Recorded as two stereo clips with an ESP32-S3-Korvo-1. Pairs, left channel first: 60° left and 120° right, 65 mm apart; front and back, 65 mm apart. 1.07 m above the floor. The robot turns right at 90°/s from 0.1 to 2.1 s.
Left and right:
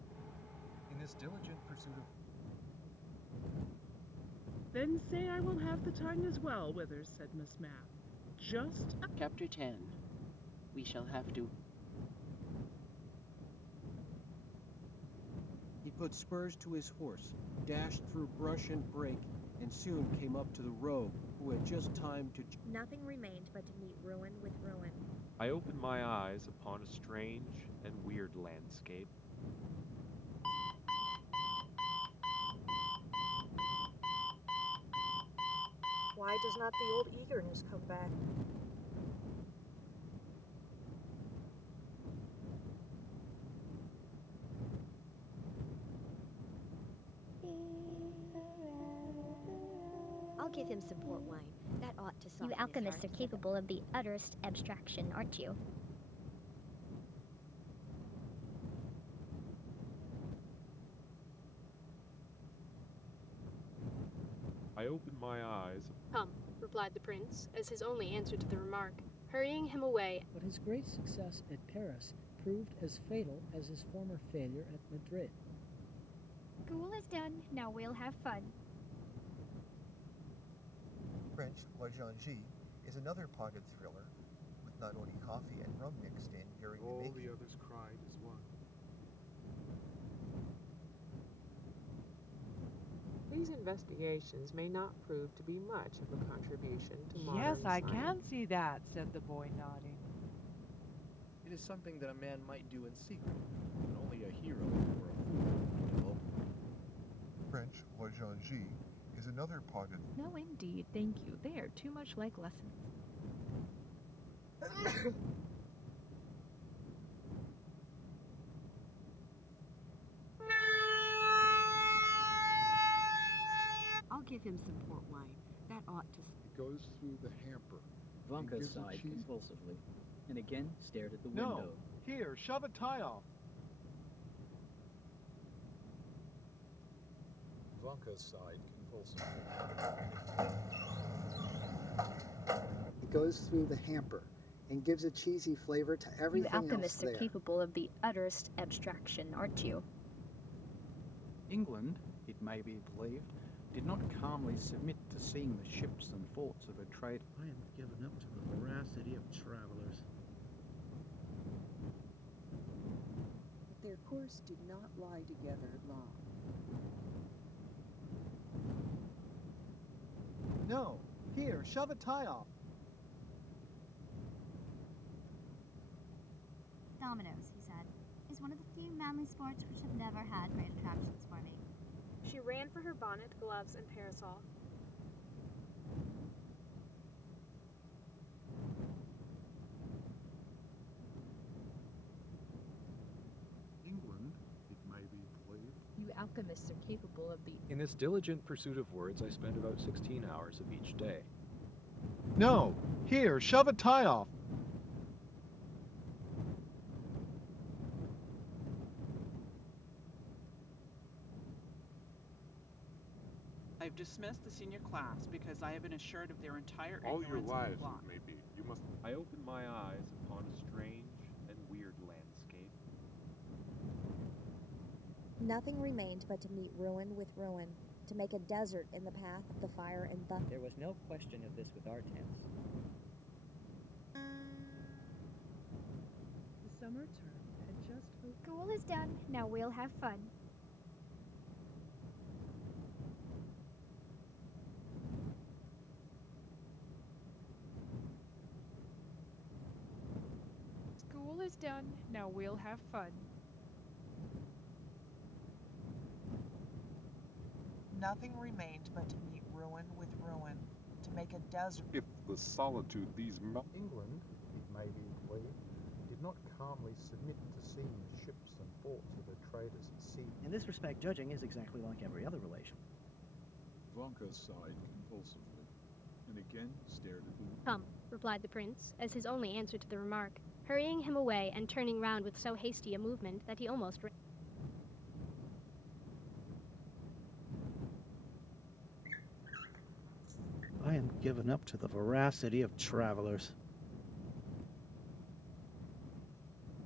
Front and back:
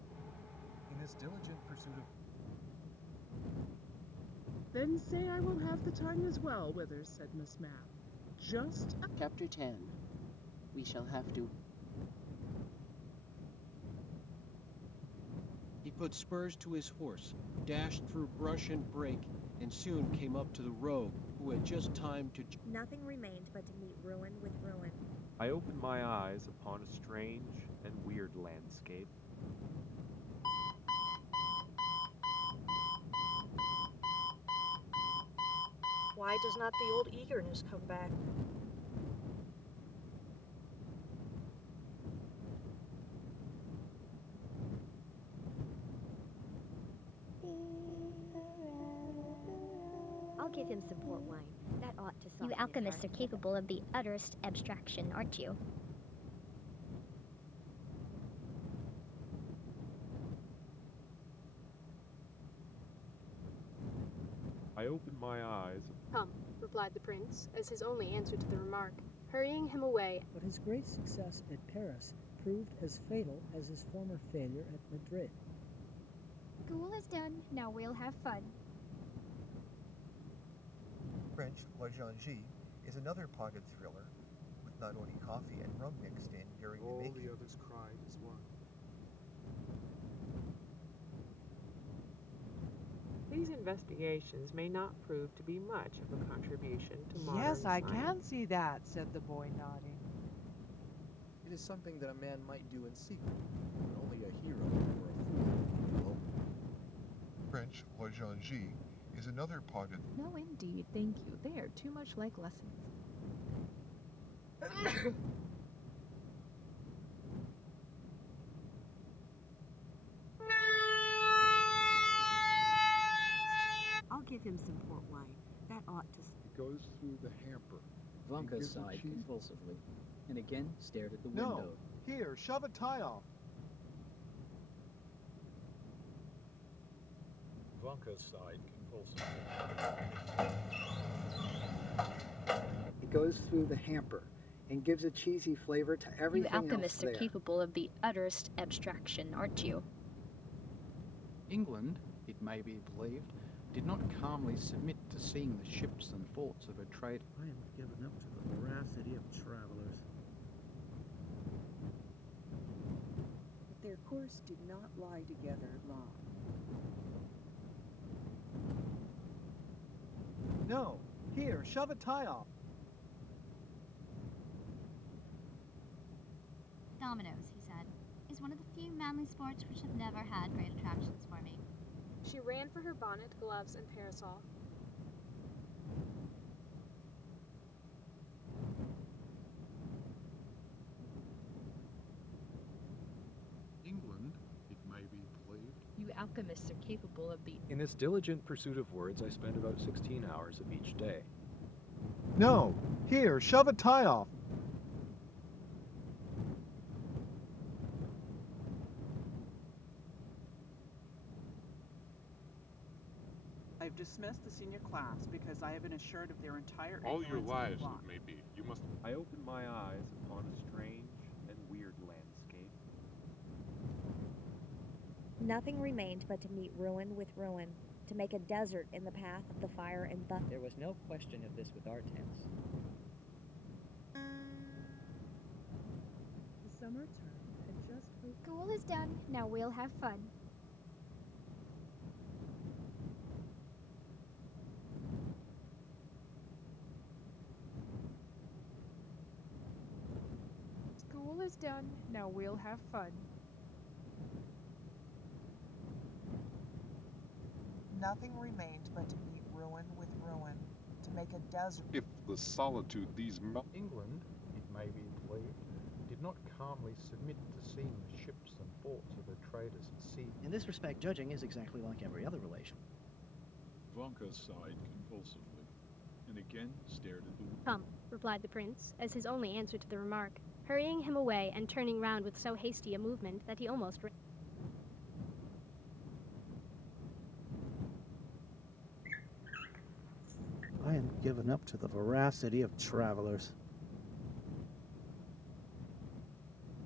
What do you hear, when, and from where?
0.9 s a man speaking: 135° left; by 2.1 s 115° right
4.7 s a woman speaking: 10° right
9.2 s a woman speaking: 5° right
15.8 s a man speaking: 100° left
22.6 s a woman speaking: 55° right
25.4 s a man speaking: 135° left
30.4 s an alarm clock: 15° right
36.2 s a woman speaking: 85° right
47.4 s singing: 50° right
50.4 s a woman speaking: 150° left
52.4 s a woman speaking: 60° right
64.8 s a man speaking: 25° right
66.1 s a woman speaking: 25° right
70.3 s a man speaking: 50° right
76.7 s a woman speaking: 10° right
81.4 s a man speaking: 145° right
86.7 s a man speaking: straight behind
93.3 s a woman speaking: 130° right
97.2 s a woman speaking: 5° left
101.4 s a man speaking: 10° right
107.5 s a man speaking: 85° right
110.2 s a woman speaking: 170° left
114.6 s a sneeze: 110° right
120.4 s a siren: 55° right; by 124.0 s 90° right
124.1 s a woman speaking: 55° right
126.4 s a man speaking: 10° left
128.2 s a man speaking: 10° left
131.3 s a man speaking: straight ahead
137.8 s a man speaking: 125° right
139.2 s a sliding door: 90° right
143.0 s a man speaking: 60° left
146.3 s a woman speaking: 110° left
151.5 s a man speaking: 115° left
157.3 s a man speaking: 45° right
163.7 s a woman speaking: 135° right
170.7 s a man speaking: 135° right
177.0 s a woman speaking: 70° right
182.2 s a woman speaking: 10° left
193.8 s a man speaking: 80° right
196.0 s a woman speaking: 80° left
197.7 s a man speaking: 55° right
202.4 s a man speaking: 15° right
213.8 s a woman speaking: 30° right
217.0 s a man speaking: 90° left
219.0 s a man speaking: 50° right
225.4 s a woman speaking: 115° right
230.5 s a man speaking: 65° right
234.2 s a guitar: 145° right
236.6 s a woman speaking: 45° right
238.4 s a woman speaking: 165° right
251.0 s a woman speaking: 35° right
257.9 s a woman speaking: 25° right
261.9 s a man speaking: 75° right
263.7 s a man speaking: 75° left
270.4 s a man speaking: 110° left
273.9 s a man speaking: 70° left
277.7 s a woman speaking: 125° left
289.1 s a squeak: 125° right
290.8 s a man speaking: 160° left